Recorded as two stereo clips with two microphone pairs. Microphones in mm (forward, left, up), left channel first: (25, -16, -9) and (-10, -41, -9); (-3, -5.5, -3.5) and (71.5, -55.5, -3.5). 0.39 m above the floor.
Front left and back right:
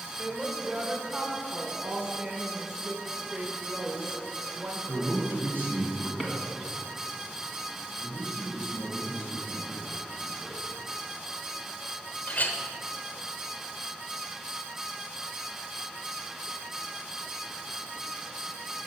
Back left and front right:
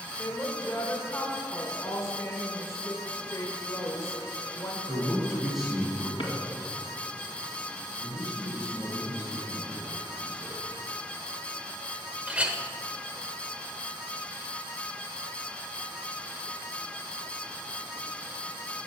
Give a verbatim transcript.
It was rather comical, all standing in six straight rows. One for who did you see? Did you see this morning?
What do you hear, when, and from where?
0.2 s a woman speaking: 175° left, 1.1 m
4.9 s a man speaking: 120° right, 3 m
6.2 s a drawer: 135° left, 1.7 m
7.9 s a man speaking: 155° left, 2 m
12.3 s a clink: 35° left, 0.9 m